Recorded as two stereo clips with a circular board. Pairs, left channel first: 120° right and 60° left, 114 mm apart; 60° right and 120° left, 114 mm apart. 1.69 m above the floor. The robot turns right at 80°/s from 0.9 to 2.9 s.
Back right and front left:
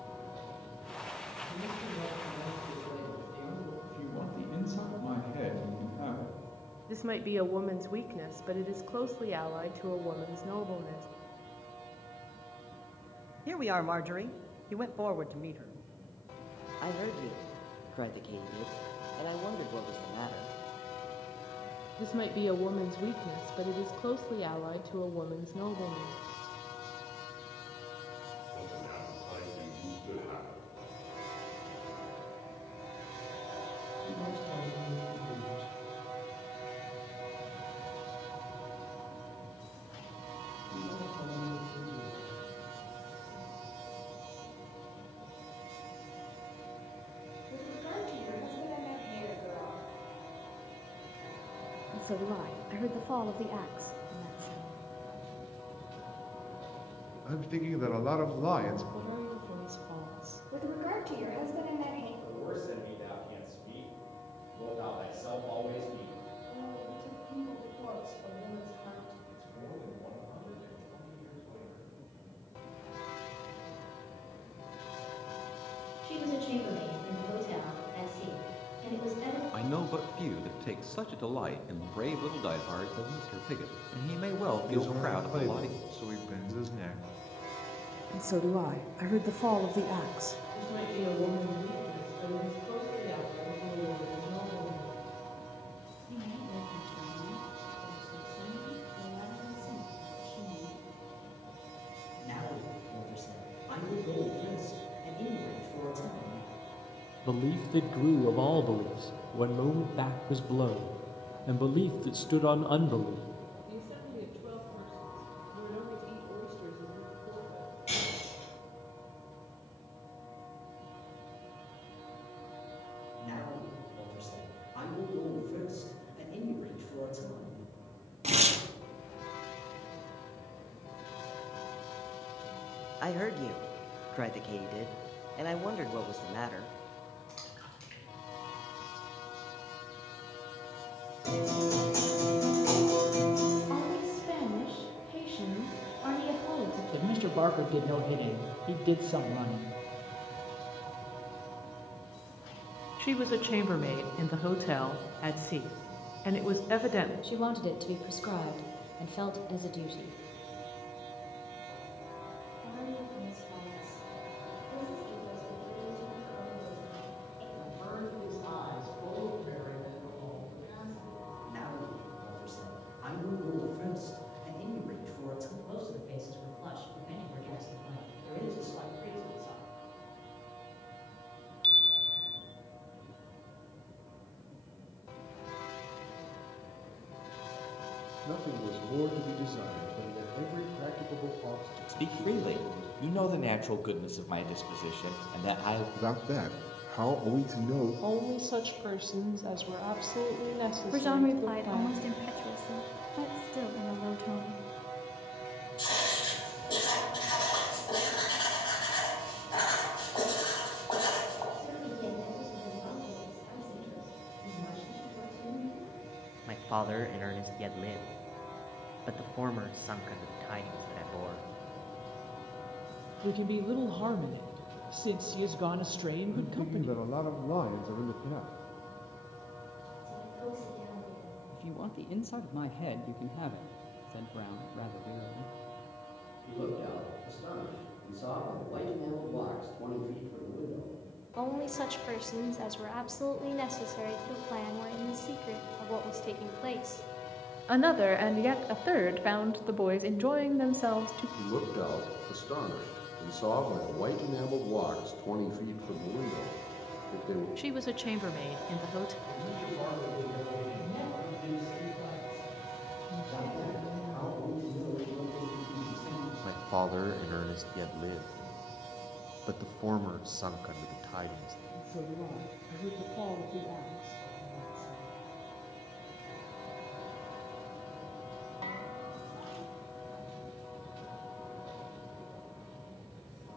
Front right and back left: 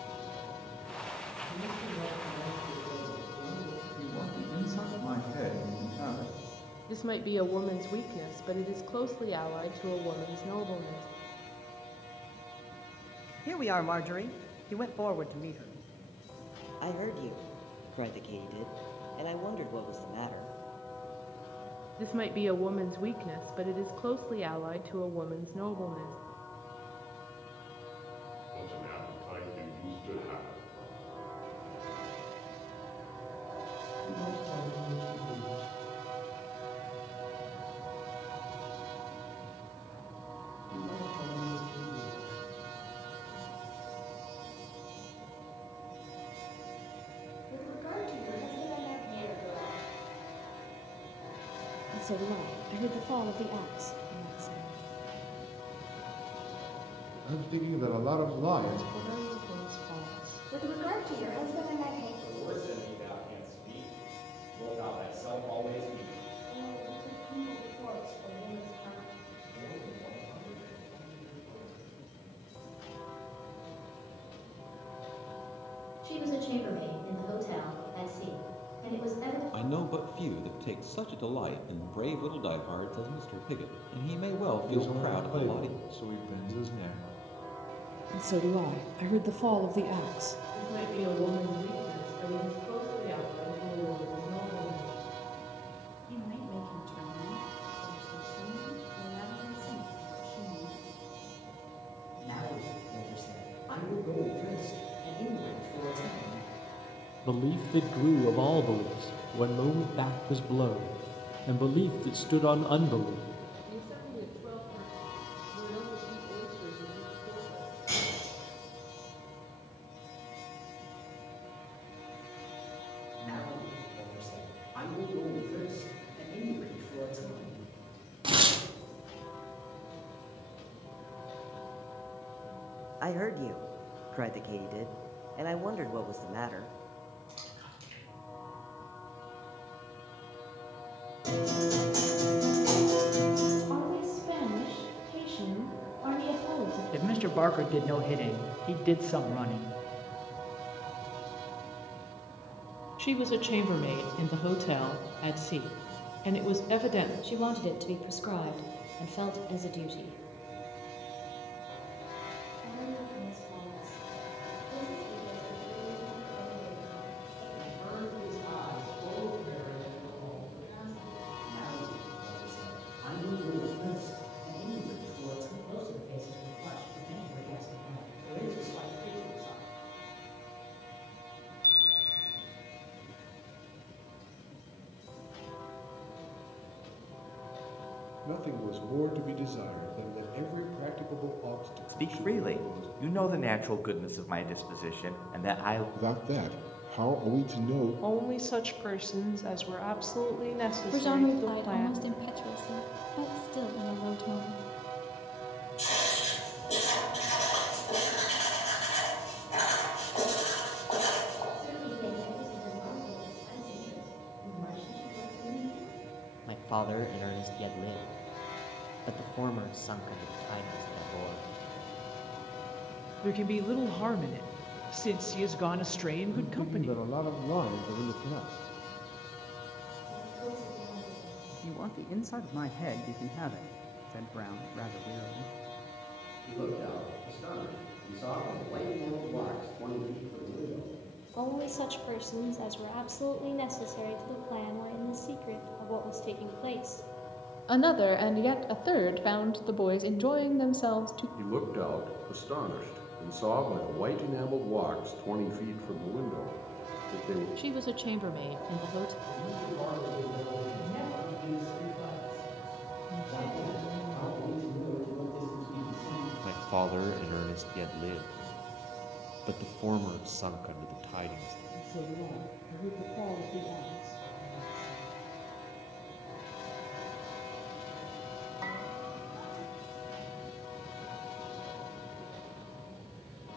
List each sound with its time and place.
1.5 s a man speaking: 135° left, 3 m; by 3.7 s 110° right, 3 m
3.8 s a man speaking: 120° right, 2.5 m
6.9 s a woman speaking: 10° right, 0.7 m
13.5 s a man speaking: straight ahead, 0.5 m
16.8 s a man speaking: 80° right, 0.7 m
22.0 s a woman speaking: 165° right, 0.5 m
28.5 s a man speaking: 165° right, 5 m
34.0 s a man speaking: 80° right, 3.5 m
40.7 s a man speaking: 40° left, 2.5 m
47.5 s a woman speaking: 100° right, 3 m
51.9 s a woman speaking: 135° left, 0.6 m
57.2 s a man speaking: 160° left, 1.3 m
58.9 s a woman speaking: 80° left, 0.9 m
60.5 s a woman speaking: 65° left, 1.7 m
62.2 s a man speaking: 175° right, 3 m
66.5 s a woman speaking: 155° right, 7 m
69.3 s a man speaking: 130° right, 6.5 m
76.0 s a woman speaking: 120° right, 5 m
79.5 s a man speaking: 40° right, 0.9 m
84.7 s a man speaking: 25° right, 1.3 m
88.1 s a woman speaking: 125° left, 0.6 m
90.5 s a woman speaking: 165° right, 6 m
96.1 s a woman speaking: 20° left, 1.9 m
102.2 s a man speaking: 105° right, 3 m
107.2 s a man speaking: 90° right, 0.7 m
113.7 s a woman speaking: 70° left, 1.4 m
117.9 s breaking glass: 120° right, 4 m
123.2 s a man speaking: 140° right, 4 m
128.2 s tearing paper: 75° left, 1.1 m
133.0 s a man speaking: 160° left, 0.5 m
137.3 s a splash: 155° left, 4 m
141.2 s a guitar: 175° left, 7.5 m
143.7 s a woman speaking: 160° left, 1.7 m
146.9 s a man speaking: 20° left, 1.2 m
153.0 s a woman speaking: 50° right, 1.0 m
157.2 s a woman speaking: 80° right, 1.3 m
162.6 s a woman speaking: 135° left, 3.5 m
164.7 s a woman speaking: 125° right, 5.5 m
167.6 s a woman speaking: 75° right, 6 m
171.4 s a man speaking: 150° left, 5 m
175.6 s a man speaking: 145° left, 5.5 m
178.2 s a man speaking: 120° right, 6 m
181.6 s a chime: 165° left, 1.8 m
188.2 s a man speaking: 105° left, 1.3 m
191.9 s a man speaking: 130° right, 0.8 m
195.9 s a man speaking: 125° left, 0.7 m
198.0 s a woman speaking: 20° left, 0.9 m
200.9 s a woman speaking: 15° right, 1.1 m
205.8 s writing: 75° right, 6 m
211.5 s a woman speaking: 130° right, 6 m
216.5 s a man speaking: 20° right, 0.7 m
223.2 s a woman speaking: 25° left, 0.6 m
226.3 s a man speaking: 90° right, 0.6 m
230.0 s a woman speaking: 160° right, 5.5 m
231.5 s a man speaking: 120° right, 0.6 m
236.5 s a man speaking: 140° right, 3 m
241.4 s a woman speaking: 35° right, 1.1 m
247.7 s a woman speaking: 15° right, 0.6 m
251.4 s a man speaking: 175° right, 1.3 m
257.6 s a woman speaking: 145° left, 0.5 m
259.3 s a man speaking: 155° left, 7 m
260.7 s a woman speaking: 160° right, 6.5 m
263.2 s a man speaking: 50° right, 3 m
266.4 s a man speaking: 110° left, 0.6 m
271.7 s a woman speaking: 40° right, 0.9 m
278.6 s a bell: 65° left, 1.4 m